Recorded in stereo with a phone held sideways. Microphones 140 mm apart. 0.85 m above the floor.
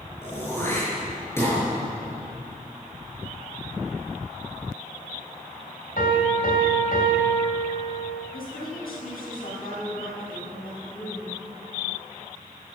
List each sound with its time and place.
0.2 s throat clearing: 15° left (ahead or behind), 7 m
6.0 s a piano: 75° left (ahead or behind), 3 m
8.3 s a woman speaking: 80° left, 7 m